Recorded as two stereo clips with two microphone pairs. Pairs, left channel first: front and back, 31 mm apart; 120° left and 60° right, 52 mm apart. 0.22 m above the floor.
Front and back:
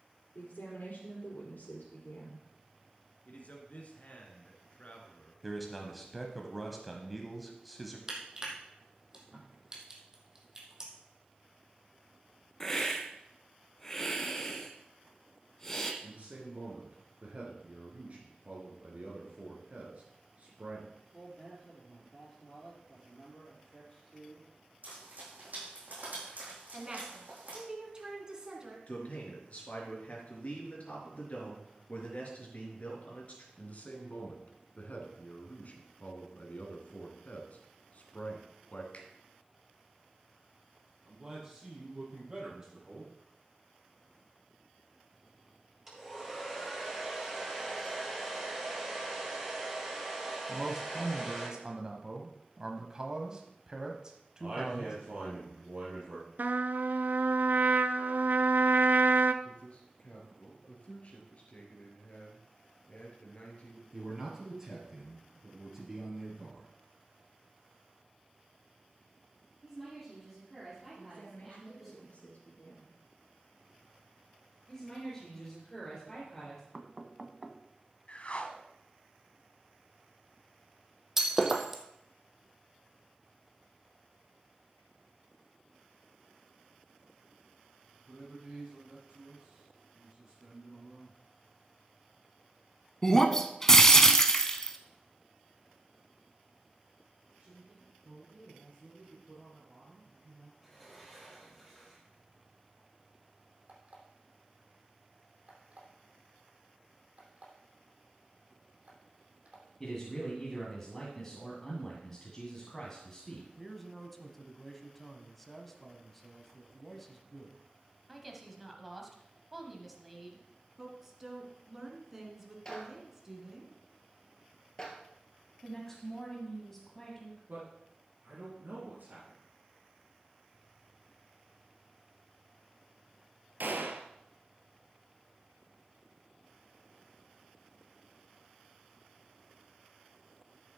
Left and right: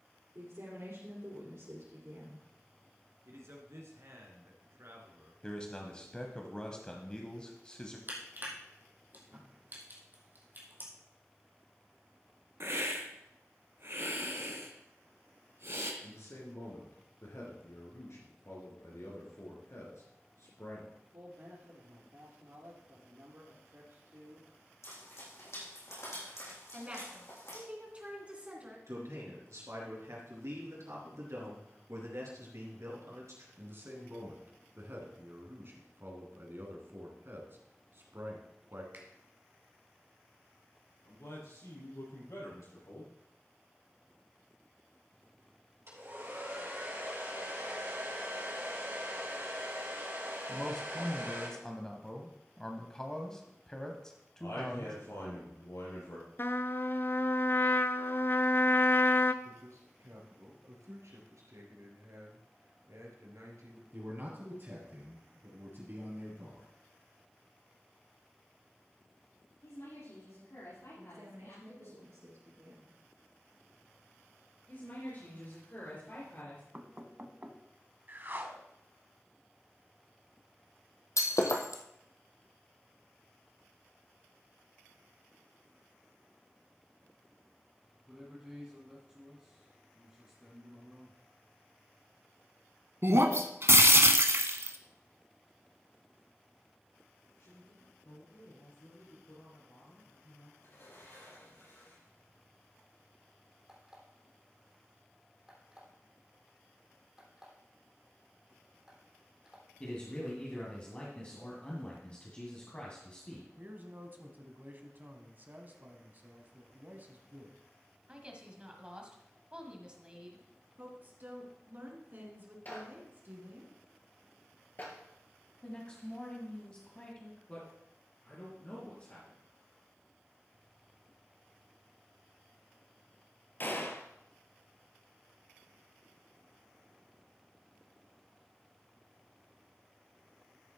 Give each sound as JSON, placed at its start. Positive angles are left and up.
{"t": 0.3, "sound": "a woman speaking", "azimuth_deg": -20, "distance_m": 5.0}
{"t": 3.2, "sound": "a man speaking", "azimuth_deg": -35, "distance_m": 2.5}
{"t": 5.4, "sound": "a man speaking", "azimuth_deg": 100, "distance_m": 1.1}
{"t": 8.1, "sound": "crushing", "azimuth_deg": -110, "distance_m": 2.5}
{"t": 12.6, "sound": "a hiss", "azimuth_deg": -75, "distance_m": 1.3}
{"t": 16.0, "sound": "a man speaking", "azimuth_deg": 145, "distance_m": 3.5}
{"t": 20.9, "sound": "a man speaking", "azimuth_deg": -70, "distance_m": 4.0}
{"t": 24.8, "sound": "frying", "azimuth_deg": 150, "distance_m": 6.0}
{"t": 26.7, "sound": "a woman speaking", "azimuth_deg": -120, "distance_m": 2.5}
{"t": 28.9, "sound": "a man speaking", "azimuth_deg": -40, "distance_m": 4.0}
{"t": 33.6, "sound": "a man speaking", "azimuth_deg": -25, "distance_m": 2.5}
{"t": 38.9, "sound": "a finger snap", "azimuth_deg": -20, "distance_m": 2.0}
{"t": 41.0, "sound": "a man speaking", "azimuth_deg": 115, "distance_m": 6.0}
{"t": 45.9, "sound": "a hair dryer", "azimuth_deg": -95, "distance_m": 4.5}
{"t": 50.5, "sound": "a man speaking", "azimuth_deg": 175, "distance_m": 1.0}
{"t": 54.4, "sound": "a man speaking", "azimuth_deg": 135, "distance_m": 4.5}
{"t": 56.4, "sound": "a trumpet", "azimuth_deg": 165, "distance_m": 0.5}
{"t": 59.4, "sound": "a man speaking", "azimuth_deg": -50, "distance_m": 3.0}
{"t": 63.9, "sound": "a man speaking", "azimuth_deg": -105, "distance_m": 5.0}
{"t": 69.6, "sound": "a woman speaking", "azimuth_deg": 95, "distance_m": 5.0}
{"t": 71.0, "sound": "a woman speaking", "azimuth_deg": -40, "distance_m": 4.0}
{"t": 74.7, "sound": "a woman speaking", "azimuth_deg": 75, "distance_m": 4.0}
{"t": 76.7, "sound": "knocking", "azimuth_deg": -110, "distance_m": 1.0}
{"t": 78.1, "sound": "a whoosh", "azimuth_deg": -25, "distance_m": 0.9}
{"t": 81.2, "sound": "breaking glass", "azimuth_deg": 105, "distance_m": 1.3}
{"t": 88.1, "sound": "a man speaking", "azimuth_deg": -130, "distance_m": 1.9}
{"t": 93.0, "sound": "breaking glass", "azimuth_deg": -75, "distance_m": 0.8}
{"t": 97.4, "sound": "a woman speaking", "azimuth_deg": 140, "distance_m": 5.5}
{"t": 100.6, "sound": "a sliding door", "azimuth_deg": 95, "distance_m": 6.0}
{"t": 103.7, "sound": "an alarm clock", "azimuth_deg": -135, "distance_m": 3.5}
{"t": 109.8, "sound": "a man speaking", "azimuth_deg": 70, "distance_m": 1.9}
{"t": 113.6, "sound": "a man speaking", "azimuth_deg": -85, "distance_m": 1.1}
{"t": 118.1, "sound": "a woman speaking", "azimuth_deg": -95, "distance_m": 1.5}
{"t": 120.8, "sound": "a woman speaking", "azimuth_deg": -105, "distance_m": 2.5}
{"t": 122.7, "sound": "a clap", "azimuth_deg": 70, "distance_m": 3.0}
{"t": 125.6, "sound": "a woman speaking", "azimuth_deg": 75, "distance_m": 1.6}
{"t": 127.5, "sound": "a man speaking", "azimuth_deg": 180, "distance_m": 3.5}
{"t": 133.6, "sound": "a gunshot", "azimuth_deg": 170, "distance_m": 1.0}